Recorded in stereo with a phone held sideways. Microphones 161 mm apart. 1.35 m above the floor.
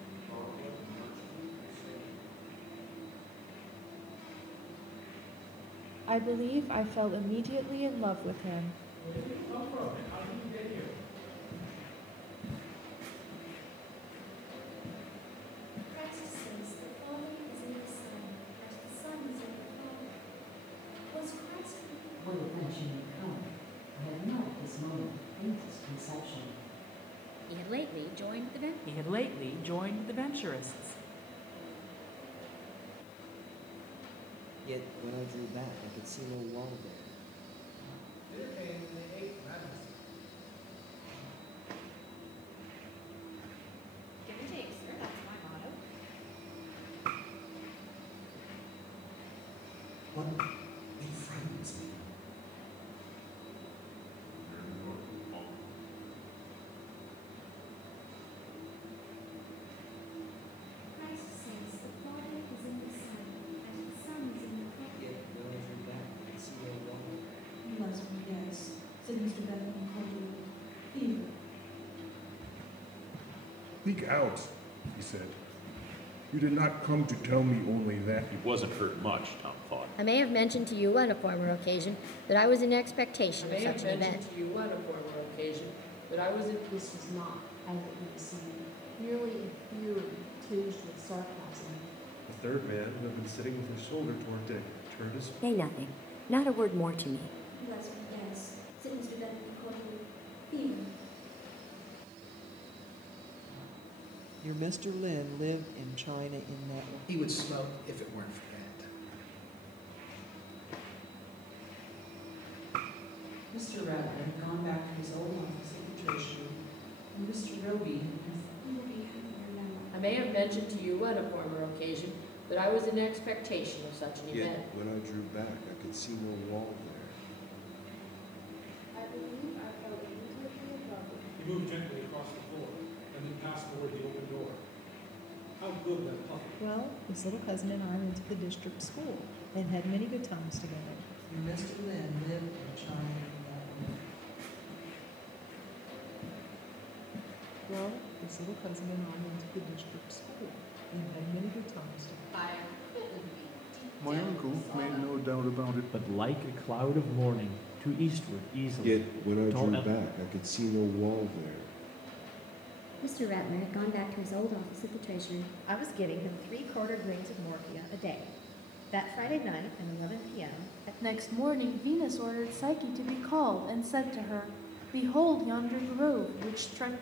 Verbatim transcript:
I believe I fell immediately in love with him. Where did you come from and how did you get here? Christ says the Father is in the Son, as the Son is in the Father. Was Christ with you? When adventure may come, I have not at this moment the faintest conception. He had lately joined the Venturists. He had lately joined the Venturists. Yet when I drew back, I could see no wall there. There came the eighth madness. Give and take, sir. That's my motto. What? It frightens me. Speak out, he said. You did not come to tell me only that. It wasn't hurt much, Tom thought. I may have mentioned to you on a former occasion that I was in expectation of such an event. I may have mentioned to you on a former occasion that I was in... This was not outwardly seen, merely in fury tinged with sarcasm. The third man, who had been sitting with his shoulder toward Dick, turned his... Say nothing. Not a word more to me. Bless me, yes. Said Mister Benton cordially. Fever. Your Mister Lin lived in China in that way. He would smoke if it weren't for that. Mister Rabbit had gone back to his old office at the treasury, and Mister Roby had I may have mentioned to you on a former occasion that I was in expectation of such an Yet, event. When I drew back, I could see no wall there. I believe I felt immediately in love with him. He moved gently across the floor, and then passed toward the open door. How good that puppy. Well, his little cousin and I went to the district school and had many good times together. And Mister Lin lived in China in that way. Well, his little cousin and I went to the district school and had many good times together. My uncle made no doubt about it. But like a cloud of morning, to eastward easily. Yet, when I drew back, I could see no wall there. Mister Ratner had gone back to his old office at the treasury. I was giving him three-quarter grains of morphia a day. That Friday night at eleven p m Next morning, Venus ordered Psyche to be called and said to her, "Behold yonder grove which struck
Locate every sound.
0.3 s a man speaking: 70° left (ahead or behind), 8.5 m
6.1 s a woman speaking: 40° right (ahead or behind), 0.8 m
9.0 s a man speaking: 85° left, 8 m
15.9 s a woman speaking: 70° left (ahead or behind), 5.5 m
22.2 s a woman speaking: 75° left (ahead or behind), 7.5 m
27.5 s a woman speaking: 70° right (ahead or behind), 1.0 m
28.9 s a woman speaking: 10° left (ahead or behind), 1.2 m
34.6 s a man speaking: 40° right (ahead or behind), 1.0 m
38.3 s a man speaking: 30° left (ahead or behind), 7 m
44.3 s a woman speaking: 40° left (ahead or behind), 3.5 m
50.1 s a man speaking: 70° left (ahead or behind), 5.5 m
54.3 s a man speaking: 70° left (ahead or behind), 8.5 m
60.9 s a woman speaking: 80° left, 3 m
65.0 s a man speaking: 75° left (ahead or behind), 3.5 m
67.6 s a woman speaking: 25° left (ahead or behind), 4.5 m
73.8 s a man speaking: 75° right (ahead or behind), 0.8 m
78.3 s a man speaking: 35° right (ahead or behind), 1.3 m
80.0 s a woman speaking: 75° left (ahead or behind), 0.5 m
83.4 s a woman speaking: 70° left (ahead or behind), 2.5 m
86.7 s a woman speaking: 5° right (ahead or behind), 1.7 m
92.3 s a man speaking: 85° left, 2 m
95.4 s a woman speaking: 10° left (ahead or behind), 0.7 m
97.5 s a woman speaking: 70° left (ahead or behind), 4.5 m
104.4 s a woman speaking: 45° right (ahead or behind), 0.7 m
107.1 s a man speaking: 60° left (ahead or behind), 2.5 m
113.5 s a woman speaking: 70° left (ahead or behind), 7.5 m
118.6 s a woman speaking: 55° left (ahead or behind), 7 m
119.9 s a woman speaking: 65° left (ahead or behind), 2.5 m
124.3 s a man speaking: 80° left, 1.2 m
128.9 s a woman speaking: 20° left (ahead or behind), 5 m
131.4 s a man speaking: 55° left (ahead or behind), 5 m
136.6 s a woman speaking: 45° left (ahead or behind), 1.2 m
141.3 s a woman speaking: 75° left (ahead or behind), 5 m
147.7 s a woman speaking: 30° left (ahead or behind), 1.5 m
152.3 s a woman speaking: 55° left (ahead or behind), 4.5 m
154.0 s a man speaking: 15° right (ahead or behind), 1.0 m
155.9 s a man speaking: 5° left (ahead or behind), 0.7 m
158.8 s a man speaking: 55° right (ahead or behind), 0.9 m
163.0 s a woman speaking: 65° left (ahead or behind), 0.9 m
165.7 s a woman speaking: 50° left (ahead or behind), 1.3 m
171.0 s a woman speaking: 20° right (ahead or behind), 1.2 m